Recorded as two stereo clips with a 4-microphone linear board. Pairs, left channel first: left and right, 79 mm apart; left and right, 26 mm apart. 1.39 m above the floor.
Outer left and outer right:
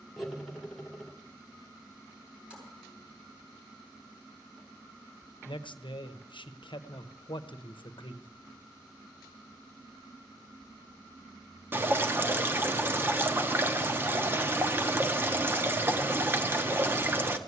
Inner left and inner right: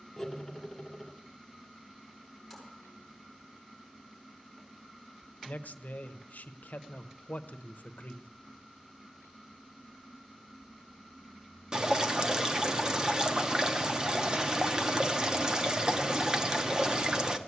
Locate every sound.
0.2 s cutlery clinking: centre (ahead or behind), 2 m
2.5 s a splash: 10° right (ahead or behind), 7.5 m
5.5 s a man speaking: 80° left, 0.9 m
11.7 s dripping: 25° right (ahead or behind), 1.0 m